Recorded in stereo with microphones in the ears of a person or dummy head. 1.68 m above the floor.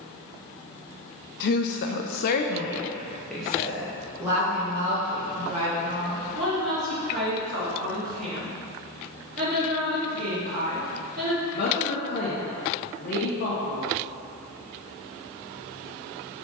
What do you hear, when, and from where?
1.4 s a woman speaking: 60° left (ahead or behind), 0.7 m; by 6.2 s 20° right (ahead or behind), 2 m
6.3 s a woman speaking: 50° right (ahead or behind), 1.5 m
11.5 s a woman speaking: 60° left (ahead or behind), 1.2 m